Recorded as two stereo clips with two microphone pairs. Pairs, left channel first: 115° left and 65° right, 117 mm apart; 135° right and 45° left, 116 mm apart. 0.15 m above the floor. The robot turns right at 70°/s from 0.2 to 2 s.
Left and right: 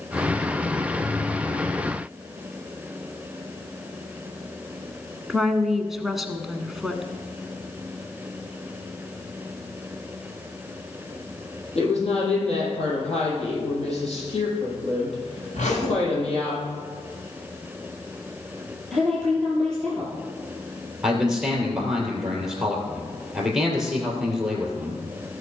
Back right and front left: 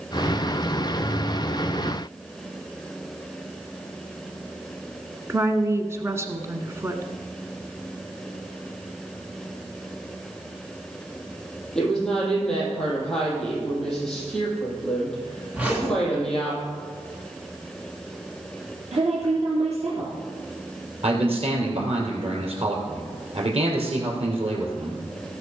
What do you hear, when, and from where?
5.3 s a woman speaking: 20° left, 1.1 m
11.8 s a woman speaking: 140° left, 6 m
15.5 s a zipper: 120° left, 5.5 m
18.9 s a woman speaking: 30° left, 3.5 m
21.0 s a man speaking: 20° left, 4 m